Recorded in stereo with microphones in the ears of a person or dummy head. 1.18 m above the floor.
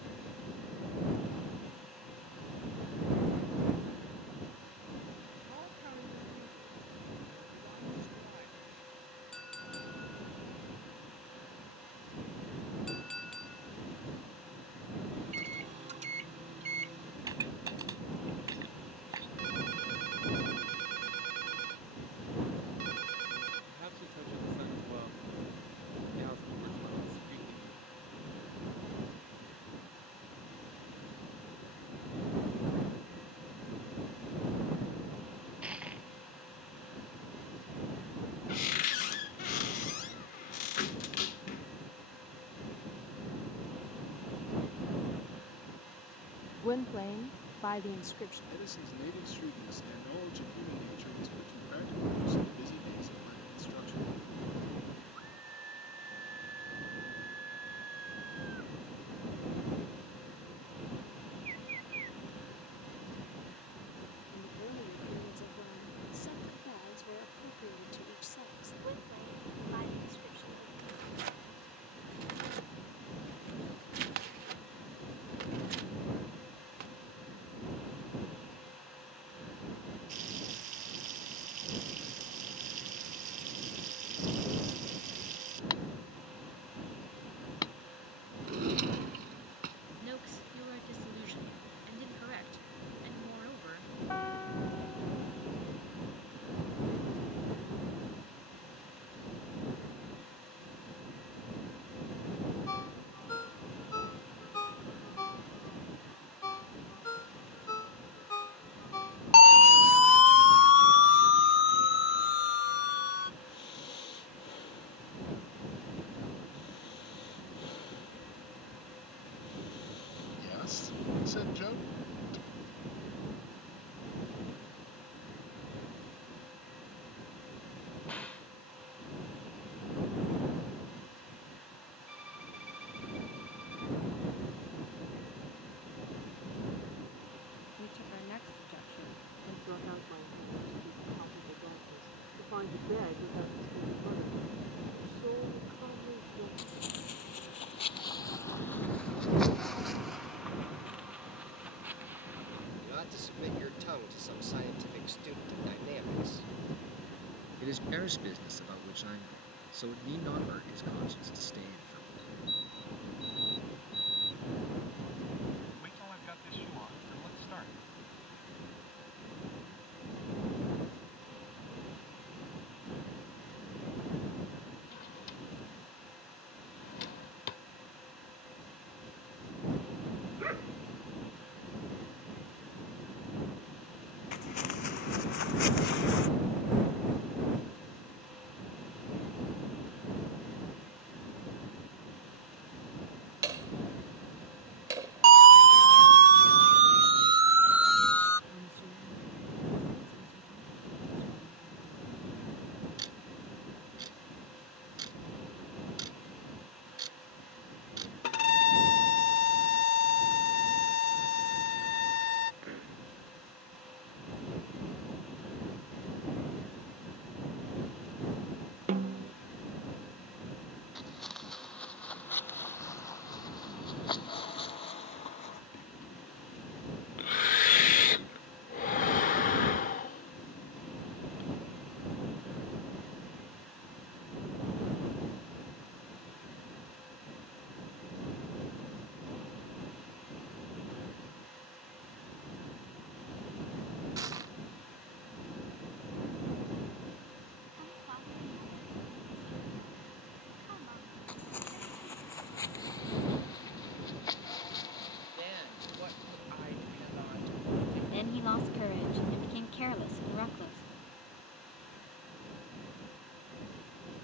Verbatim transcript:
Call currently busy. Wireless quiet. Perhaps we touch on the sun as well. See how the first one is greeting you. Gwynplaine, by the inscription. Edison's native shrewdness and knowledge of human nature was put to practical use in the busy days of writing instruction. In the earlier periods of Rome, separate baths were appropriated to each sex. Gwynplaine, by the inscription of Noakes, you are disillusioning and incorrect, and moreover, Yes, said Joe. We took our next suggestion and struck out by hand to keep the palpable darkness, to find the bed without its being burned. So come we went. You ought to submit your tongue to some scientific student of dynamics. It is parish business about which I am going, so it need not hurt his conscience to stay in for a bit. Wait till I've got this shoe on, and let's start. Then he lost courage and became careless and reckless.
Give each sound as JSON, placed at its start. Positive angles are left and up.
{"t": 5.5, "sound": "a woman speaking", "side_deg": -45}
{"t": 9.3, "sound": "a clink", "side_deg": 5}
{"t": 15.2, "sound": "a microwave", "side_deg": -35}
{"t": 17.2, "sound": "a pop", "side_deg": -20}
{"t": 19.4, "sound": "a ringtone", "side_deg": -50}
{"t": 23.7, "sound": "a man speaking", "side_deg": -45}
{"t": 35.6, "sound": "crushing", "side_deg": -5}
{"t": 38.5, "sound": "a cupboard door", "side_deg": 45}
{"t": 46.6, "sound": "a woman speaking", "side_deg": 15}
{"t": 48.5, "sound": "a man speaking", "side_deg": 85}
{"t": 55.1, "sound": "a scream", "side_deg": -80}
{"t": 61.5, "sound": "a bird", "side_deg": -35}
{"t": 64.3, "sound": "a woman speaking", "side_deg": 70}
{"t": 68.8, "sound": "a woman speaking", "side_deg": -55}
{"t": 70.8, "sound": "tearing paper", "side_deg": -40}
{"t": 80.1, "sound": "a running tap", "side_deg": -45}
{"t": 85.7, "sound": "a clap", "side_deg": 25}
{"t": 88.4, "sound": "a drawer", "side_deg": -50}
{"t": 90.0, "sound": "a woman speaking", "side_deg": -60}
{"t": 94.1, "sound": "a piano", "side_deg": 15}
{"t": 102.7, "sound": "a ringtone", "side_deg": 20}
{"t": 109.3, "sound": "a siren", "side_deg": 75}
{"t": 113.4, "sound": "breathing", "side_deg": 30}
{"t": 120.4, "sound": "a man speaking", "side_deg": 70}
{"t": 128.1, "sound": "a crack", "side_deg": 10}
{"t": 132.1, "sound": "a violin", "side_deg": -5}
{"t": 137.8, "sound": "a woman speaking", "side_deg": 50}
{"t": 139.7, "sound": "a woman speaking", "side_deg": -75}
{"t": 146.6, "sound": "footsteps", "side_deg": 55}
{"t": 152.8, "sound": "a man speaking", "side_deg": -50}
{"t": 157.6, "sound": "a man speaking", "side_deg": -60}
{"t": 162.2, "sound": "a fire alarm", "side_deg": 25}
{"t": 165.8, "sound": "a man speaking", "side_deg": 10}
{"t": 174.8, "sound": "a drawer", "side_deg": 55}
{"t": 180.4, "sound": "a dog barking", "side_deg": -15}
{"t": 184.3, "sound": "footsteps", "side_deg": 45}
{"t": 193.4, "sound": "hammering", "side_deg": -20}
{"t": 195.2, "sound": "a siren", "side_deg": -65}
{"t": 198.5, "sound": "a woman speaking", "side_deg": -15}
{"t": 203.0, "sound": "ticking", "side_deg": -25}
{"t": 208.2, "sound": "a violin", "side_deg": 70}
{"t": 212.6, "sound": "a pop", "side_deg": -75}
{"t": 218.9, "sound": "a snare drum", "side_deg": -40}
{"t": 220.9, "sound": "footsteps", "side_deg": 0}
{"t": 225.7, "sound": "breathing", "side_deg": 35}
{"t": 244.2, "sound": "crushing", "side_deg": -15}
{"t": 247.7, "sound": "a woman speaking", "side_deg": -35}
{"t": 251.3, "sound": "footsteps", "side_deg": 10}
{"t": 255.4, "sound": "a woman speaking", "side_deg": -50}
{"t": 258.1, "sound": "a woman speaking", "side_deg": 35}